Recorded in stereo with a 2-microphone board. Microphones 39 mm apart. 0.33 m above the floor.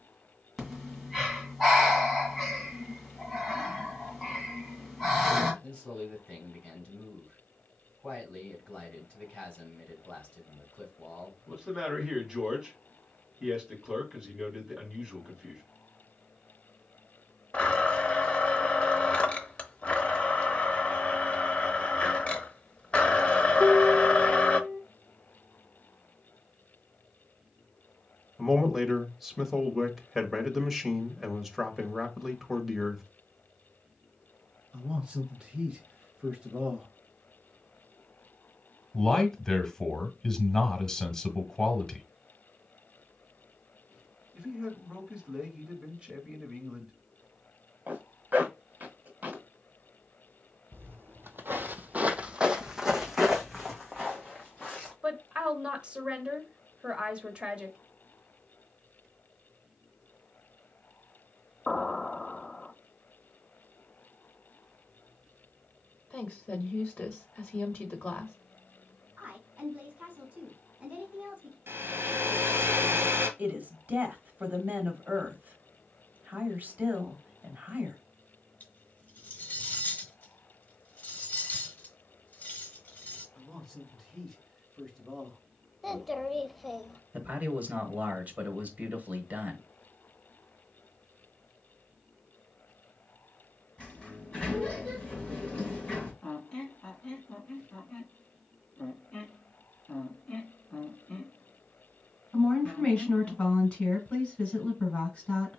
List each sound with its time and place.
0.6 s breathing: centre (ahead or behind), 2 m
5.6 s a man speaking: 30° left (ahead or behind), 2.5 m
11.5 s a man speaking: 10° right (ahead or behind), 2.5 m
17.5 s a blender: 30° left (ahead or behind), 0.8 m
23.6 s a piano: 35° right (ahead or behind), 1.8 m
28.4 s a man speaking: 5° right (ahead or behind), 1.1 m
34.7 s a man speaking: 20° right (ahead or behind), 1.2 m
38.9 s a man speaking: 10° left (ahead or behind), 1.3 m
44.3 s a man speaking: 25° right (ahead or behind), 1.3 m
47.9 s a zipper: 40° right (ahead or behind), 1.4 m
50.7 s footsteps: 65° right (ahead or behind), 0.7 m; by 54.9 s 10° left (ahead or behind), 1.8 m
55.0 s a woman speaking: 30° right (ahead or behind), 0.9 m
61.7 s an explosion: 15° left (ahead or behind), 0.7 m
66.1 s a woman speaking: 35° left (ahead or behind), 1.1 m
69.2 s a woman speaking: 30° right (ahead or behind), 2.5 m
71.7 s a hair dryer: 85° right, 1.3 m
73.4 s a woman speaking: 45° right (ahead or behind), 1.5 m
78.6 s cutlery clinking: 45° left (ahead or behind), 1.1 m
83.3 s a man speaking: 10° left (ahead or behind), 1.6 m
85.8 s a child speaking: 5° right (ahead or behind), 0.6 m
87.1 s a man speaking: 45° right (ahead or behind), 1.3 m
93.8 s a sliding door: 30° left (ahead or behind), 2.5 m
96.2 s a squeak: 30° left (ahead or behind), 1.1 m
102.3 s a woman speaking: 30° left (ahead or behind), 3 m